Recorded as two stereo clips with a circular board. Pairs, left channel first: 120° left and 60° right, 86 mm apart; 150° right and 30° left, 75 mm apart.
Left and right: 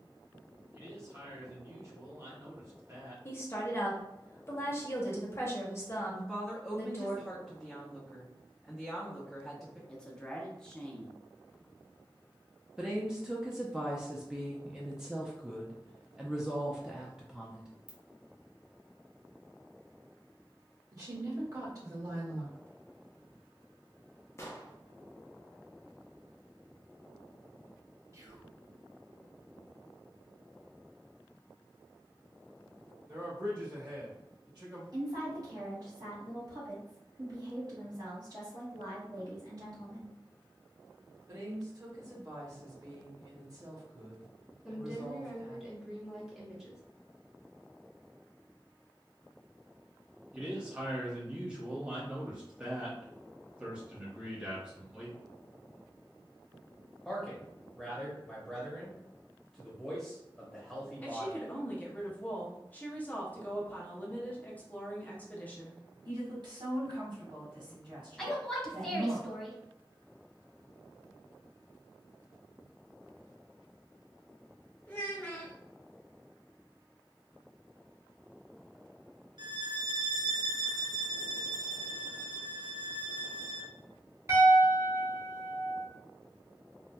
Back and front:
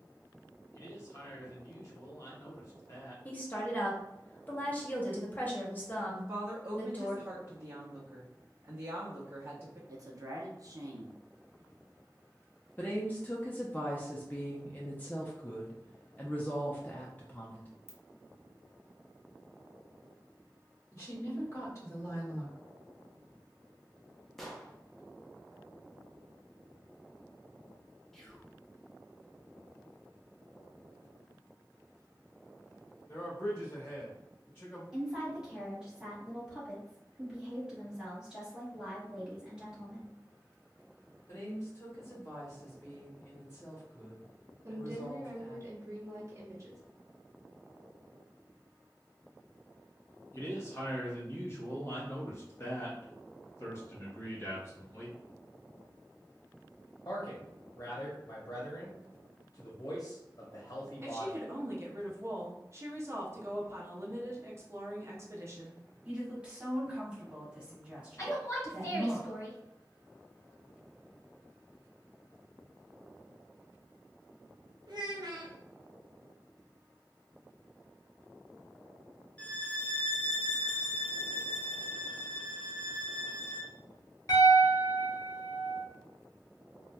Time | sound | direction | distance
0.7 | a man speaking | 110° right | 1.3 m
3.2 | a woman speaking | 160° left | 1.0 m
6.2 | a woman speaking | 35° left | 1.0 m
9.9 | a man speaking | 40° left | 0.8 m
12.8 | a woman speaking | 130° right | 0.5 m
17.9 | a ringtone | 5° left | 0.7 m
20.9 | a woman speaking | 100° right | 1.7 m
24.4 | an explosion | 125° left | 0.7 m
28.1 | whispering | 70° right | 0.8 m
33.1 | a man speaking | 90° right | 1.9 m
34.9 | a woman speaking | 45° right | 1.7 m
41.3 | a woman speaking | 105° right | 1.6 m
44.6 | a woman speaking | 25° left | 1.1 m
50.3 | a man speaking | 130° right | 1.3 m
57.0 | a man speaking | 155° right | 0.9 m
61.0 | a woman speaking | 55° left | 0.8 m
66.0 | a woman speaking | 40° right | 1.5 m
68.2 | a woman speaking | 150° right | 1.2 m
74.9 | a child speaking | 50° left | 1.0 m
79.4 | a violin | 80° right | 0.5 m
84.3 | a piano | 110° right | 1.3 m